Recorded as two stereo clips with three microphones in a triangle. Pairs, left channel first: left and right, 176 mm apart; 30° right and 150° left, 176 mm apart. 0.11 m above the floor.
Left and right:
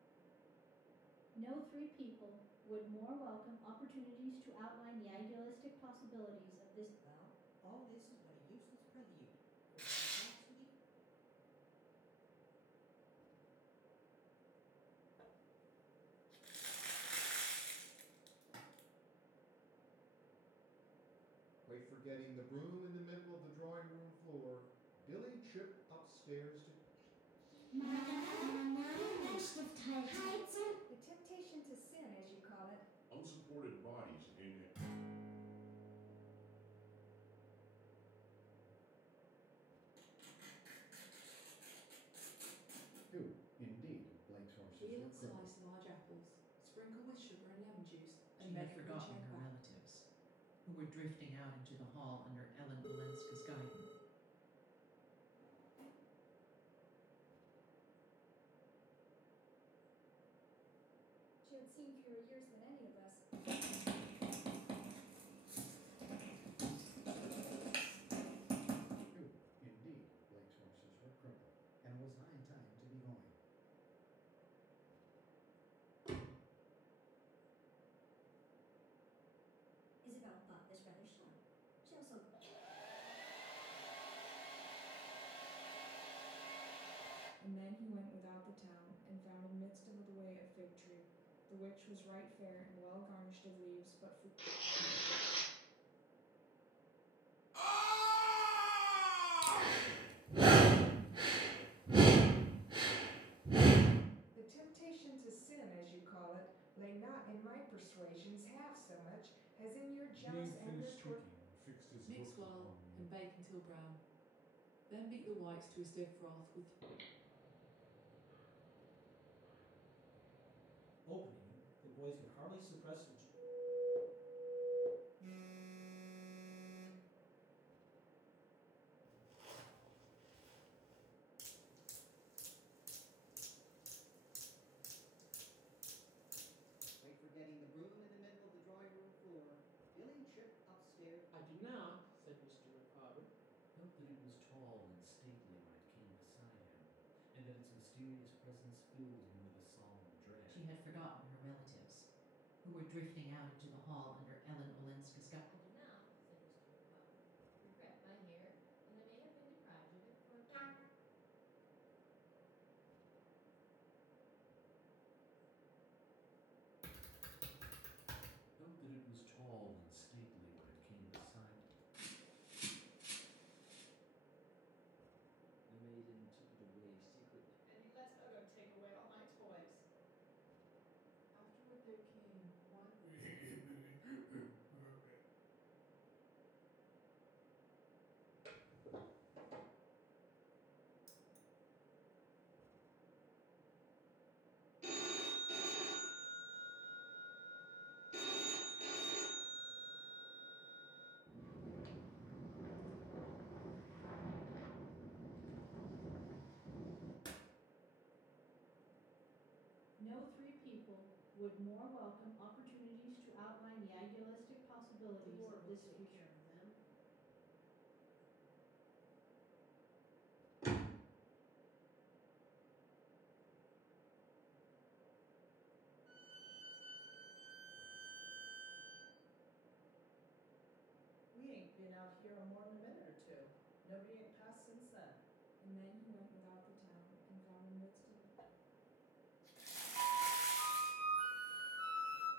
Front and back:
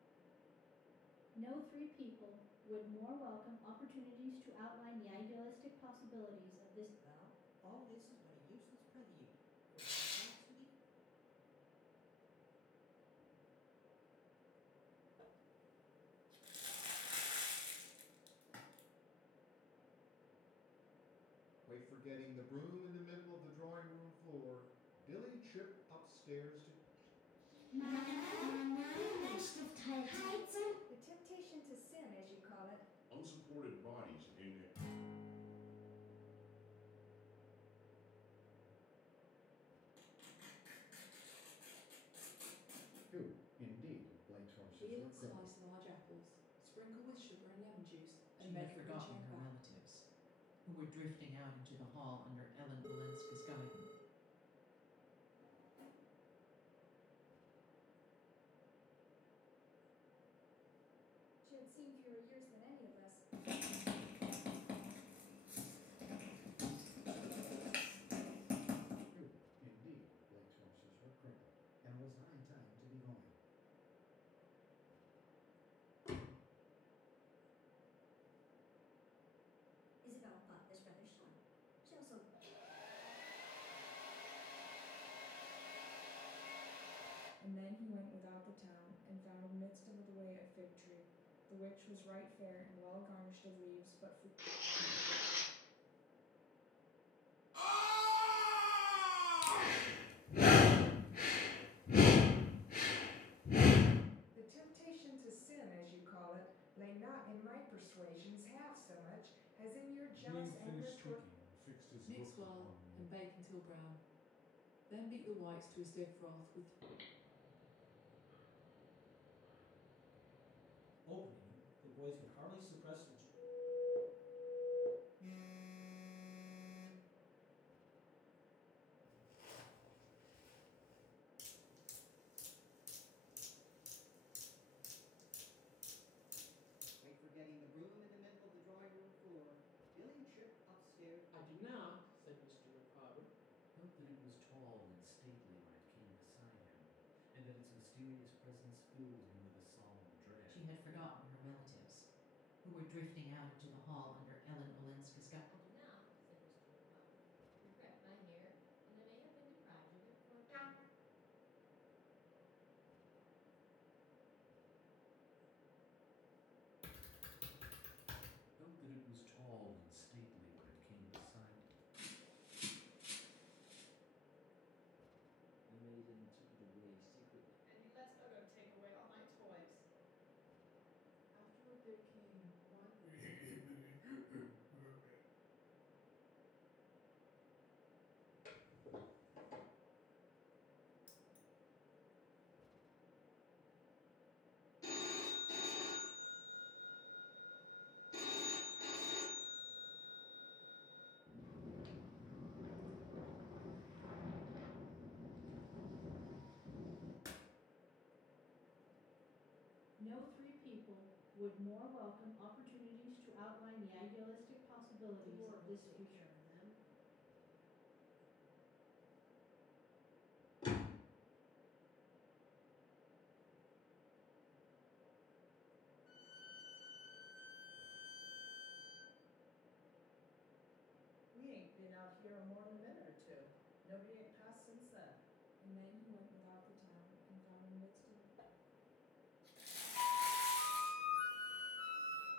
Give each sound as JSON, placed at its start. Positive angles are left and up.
{"t": 1.4, "sound": "a woman speaking", "azimuth_deg": -130, "distance_m": 1.7}
{"t": 7.0, "sound": "a man speaking", "azimuth_deg": 55, "distance_m": 1.4}
{"t": 9.8, "sound": "tearing paper", "azimuth_deg": 10, "distance_m": 0.7}
{"t": 15.2, "sound": "crumpling", "azimuth_deg": 170, "distance_m": 0.6}
{"t": 18.4, "sound": "a splash", "azimuth_deg": -100, "distance_m": 1.1}
{"t": 21.7, "sound": "a man speaking", "azimuth_deg": -45, "distance_m": 1.6}
{"t": 26.8, "sound": "a cupboard door", "azimuth_deg": -130, "distance_m": 1.2}
{"t": 30.9, "sound": "a woman speaking", "azimuth_deg": 75, "distance_m": 1.4}
{"t": 33.1, "sound": "a man speaking", "azimuth_deg": -130, "distance_m": 1.1}
{"t": 34.8, "sound": "a guitar", "azimuth_deg": -15, "distance_m": 1.1}
{"t": 40.0, "sound": "tearing paper", "azimuth_deg": -110, "distance_m": 1.9}
{"t": 43.1, "sound": "a man speaking", "azimuth_deg": 75, "distance_m": 1.5}
{"t": 44.8, "sound": "a woman speaking", "azimuth_deg": -60, "distance_m": 1.9}
{"t": 48.4, "sound": "a woman speaking", "azimuth_deg": 165, "distance_m": 1.2}
{"t": 52.8, "sound": "a phone ringing", "azimuth_deg": 105, "distance_m": 0.9}
{"t": 55.3, "sound": "a drawer", "azimuth_deg": 155, "distance_m": 1.5}
{"t": 61.4, "sound": "a woman speaking", "azimuth_deg": 100, "distance_m": 1.4}
{"t": 63.3, "sound": "writing", "azimuth_deg": -130, "distance_m": 0.9}
{"t": 69.1, "sound": "a man speaking", "azimuth_deg": 180, "distance_m": 1.4}
{"t": 76.0, "sound": "a door slam", "azimuth_deg": -75, "distance_m": 0.8}
{"t": 80.0, "sound": "a woman speaking", "azimuth_deg": -115, "distance_m": 1.7}
{"t": 82.3, "sound": "a hair dryer", "azimuth_deg": 140, "distance_m": 0.8}
{"t": 87.4, "sound": "a woman speaking", "azimuth_deg": -100, "distance_m": 1.4}
{"t": 94.4, "sound": "tearing paper", "azimuth_deg": 90, "distance_m": 0.8}
{"t": 97.5, "sound": "a scream", "azimuth_deg": 135, "distance_m": 1.6}
{"t": 99.4, "sound": "breathing", "azimuth_deg": -30, "distance_m": 0.5}
{"t": 104.3, "sound": "a woman speaking", "azimuth_deg": 85, "distance_m": 1.3}
{"t": 110.2, "sound": "a man speaking", "azimuth_deg": -35, "distance_m": 1.6}
{"t": 112.1, "sound": "a woman speaking", "azimuth_deg": -80, "distance_m": 1.2}
{"t": 116.8, "sound": "breathing", "azimuth_deg": 85, "distance_m": 1.6}
{"t": 121.1, "sound": "a man speaking", "azimuth_deg": -55, "distance_m": 1.8}
{"t": 123.3, "sound": "an alarm", "azimuth_deg": -80, "distance_m": 0.9}
{"t": 125.2, "sound": "a phone buzzing", "azimuth_deg": -130, "distance_m": 0.7}
{"t": 129.1, "sound": "a zipper", "azimuth_deg": -40, "distance_m": 0.6}
{"t": 131.4, "sound": "dripping", "azimuth_deg": -160, "distance_m": 0.9}
{"t": 137.0, "sound": "a man speaking", "azimuth_deg": 150, "distance_m": 1.5}
{"t": 141.3, "sound": "a woman speaking", "azimuth_deg": -70, "distance_m": 1.6}
{"t": 143.8, "sound": "a man speaking", "azimuth_deg": 90, "distance_m": 1.9}
{"t": 150.5, "sound": "a woman speaking", "azimuth_deg": -60, "distance_m": 1.4}
{"t": 155.5, "sound": "a woman speaking", "azimuth_deg": -150, "distance_m": 1.9}
{"t": 160.5, "sound": "a trumpet", "azimuth_deg": 50, "distance_m": 0.8}
{"t": 166.8, "sound": "typing on a keyboard", "azimuth_deg": -155, "distance_m": 1.0}
{"t": 168.6, "sound": "a man speaking", "azimuth_deg": 65, "distance_m": 1.3}
{"t": 170.5, "sound": "footsteps", "azimuth_deg": 75, "distance_m": 1.0}
{"t": 171.9, "sound": "a bird", "azimuth_deg": 130, "distance_m": 1.8}
{"t": 175.7, "sound": "a man speaking", "azimuth_deg": -90, "distance_m": 1.3}
{"t": 177.7, "sound": "a man speaking", "azimuth_deg": 80, "distance_m": 1.8}
{"t": 181.3, "sound": "a woman speaking", "azimuth_deg": -130, "distance_m": 1.9}
{"t": 183.0, "sound": "laughter", "azimuth_deg": 100, "distance_m": 1.6}
{"t": 188.4, "sound": "a toilet flushing", "azimuth_deg": -50, "distance_m": 1.9}
{"t": 191.1, "sound": "keys jangling", "azimuth_deg": 90, "distance_m": 0.8}
{"t": 194.8, "sound": "a phone ringing", "azimuth_deg": -90, "distance_m": 1.2}
{"t": 201.3, "sound": "snoring", "azimuth_deg": 140, "distance_m": 0.8}
{"t": 207.2, "sound": "a door slam", "azimuth_deg": 105, "distance_m": 0.8}
{"t": 210.0, "sound": "a woman speaking", "azimuth_deg": 130, "distance_m": 1.5}
{"t": 215.2, "sound": "a woman speaking", "azimuth_deg": 120, "distance_m": 1.6}
{"t": 220.6, "sound": "a door slam", "azimuth_deg": -45, "distance_m": 0.9}
{"t": 226.1, "sound": "a violin", "azimuth_deg": -130, "distance_m": 1.5}
{"t": 231.3, "sound": "a woman speaking", "azimuth_deg": 105, "distance_m": 1.8}
{"t": 235.6, "sound": "a woman speaking", "azimuth_deg": 160, "distance_m": 1.4}
{"t": 238.4, "sound": "crumpling", "azimuth_deg": 160, "distance_m": 1.0}
{"t": 239.9, "sound": "a flute", "azimuth_deg": -115, "distance_m": 1.8}